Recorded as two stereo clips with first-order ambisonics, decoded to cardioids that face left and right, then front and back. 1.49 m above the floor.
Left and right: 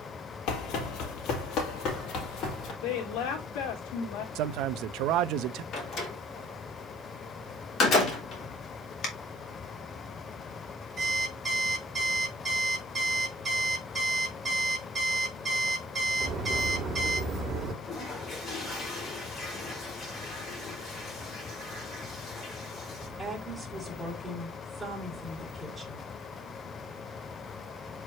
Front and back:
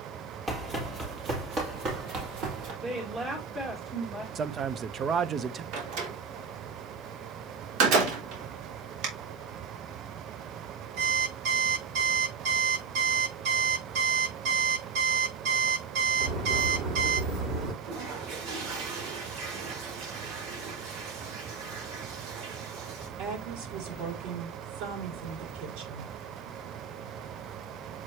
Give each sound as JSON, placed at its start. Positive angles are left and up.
{"t": 0.5, "sound": "running footsteps", "azimuth_deg": 105, "distance_m": 2.5}
{"t": 2.8, "sound": "a woman speaking", "azimuth_deg": 105, "distance_m": 2.5}
{"t": 4.3, "sound": "a man speaking", "azimuth_deg": -120, "distance_m": 0.6}
{"t": 5.7, "sound": "a door slam", "azimuth_deg": 150, "distance_m": 3.5}
{"t": 11.0, "sound": "an alarm clock", "azimuth_deg": -170, "distance_m": 5.5}
{"t": 16.2, "sound": "a bird", "azimuth_deg": -155, "distance_m": 2.5}
{"t": 17.8, "sound": "a toilet flushing", "azimuth_deg": 155, "distance_m": 5.0}
{"t": 23.2, "sound": "a woman speaking", "azimuth_deg": -175, "distance_m": 6.0}